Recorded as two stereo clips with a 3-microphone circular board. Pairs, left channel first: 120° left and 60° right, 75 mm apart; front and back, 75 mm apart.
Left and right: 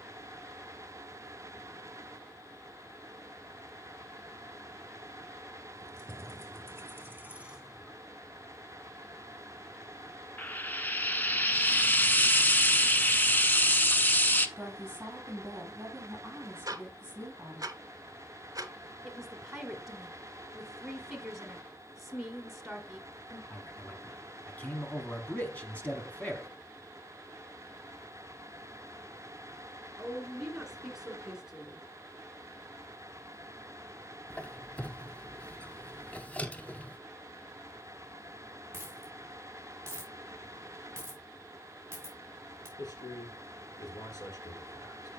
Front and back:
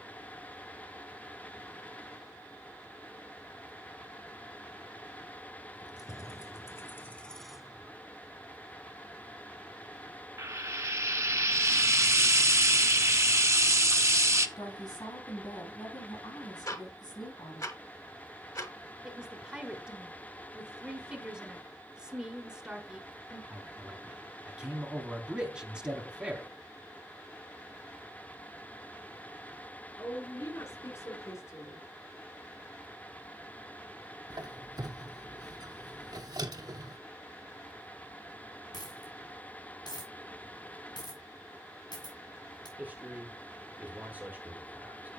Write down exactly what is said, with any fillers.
Dorothy sat up in bed, rubbing her eyes to get the sleep out of it. It was the pirate dummy, with three figures in it, Smee and Starkey and Pirate. I came over a bridge instead of a ferry. Oh, you need not speak so close to me. History is one such good fact.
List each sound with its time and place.
5.8 s keys jangling: 15° right, 1.6 m; by 7.9 s 150° right, 0.8 m
10.4 s frying: 170° left, 0.6 m
14.6 s a woman speaking: straight ahead, 5 m
16.7 s ticking: 35° right, 0.8 m
19.0 s a woman speaking: 135° right, 1.0 m
23.5 s a man speaking: 130° left, 1.2 m
30.0 s a woman speaking: 20° left, 2 m
34.3 s a squeak: 170° right, 0.7 m
38.7 s a dropped coin: 5° right, 3.5 m
42.8 s a man speaking: 110° left, 4 m